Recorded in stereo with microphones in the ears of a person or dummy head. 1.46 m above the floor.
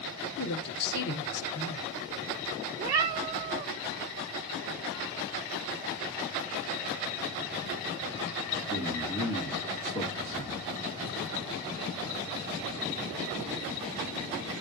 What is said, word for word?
He looked exceedingly surprised. Indeed, thought the sound.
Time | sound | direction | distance
0.4 | a woman speaking | 55° left (ahead or behind) | 1.5 m
2.8 | a cat meowing | 20° right (ahead or behind) | 0.6 m
8.7 | a man speaking | 20° left (ahead or behind) | 2.5 m